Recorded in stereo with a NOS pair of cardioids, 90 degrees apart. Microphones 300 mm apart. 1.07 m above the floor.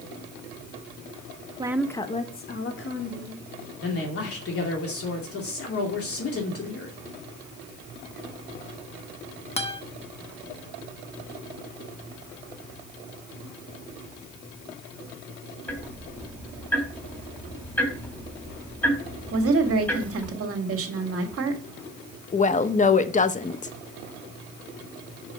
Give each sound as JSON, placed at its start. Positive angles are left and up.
{"t": 1.6, "sound": "a woman speaking", "azimuth_deg": -15, "distance_m": 0.8}
{"t": 3.8, "sound": "a man speaking", "azimuth_deg": 50, "distance_m": 2.5}
{"t": 9.6, "sound": "a guitar", "azimuth_deg": 20, "distance_m": 1.1}
{"t": 15.7, "sound": "ticking", "azimuth_deg": 5, "distance_m": 3.0}
{"t": 19.3, "sound": "a woman speaking", "azimuth_deg": -50, "distance_m": 1.9}
{"t": 22.3, "sound": "a woman speaking", "azimuth_deg": 25, "distance_m": 1.0}